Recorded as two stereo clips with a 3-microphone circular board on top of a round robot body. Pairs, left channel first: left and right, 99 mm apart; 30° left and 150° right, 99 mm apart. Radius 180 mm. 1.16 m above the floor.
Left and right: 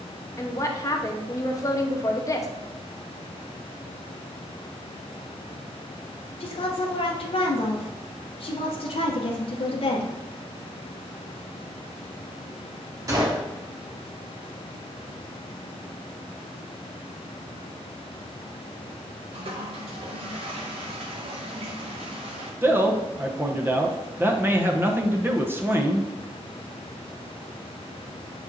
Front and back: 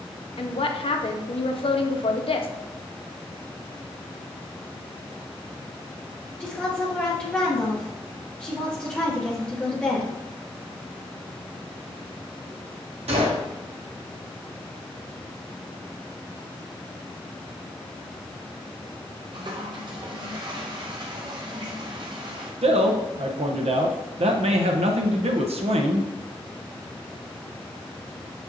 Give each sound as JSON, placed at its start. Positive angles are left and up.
{"t": 0.4, "sound": "a woman speaking", "azimuth_deg": 35, "distance_m": 1.1}
{"t": 6.4, "sound": "a woman speaking", "azimuth_deg": 110, "distance_m": 0.9}
{"t": 13.1, "sound": "a gunshot", "azimuth_deg": -145, "distance_m": 1.0}
{"t": 19.3, "sound": "a toilet flushing", "azimuth_deg": -110, "distance_m": 0.6}
{"t": 22.6, "sound": "a man speaking", "azimuth_deg": -160, "distance_m": 1.0}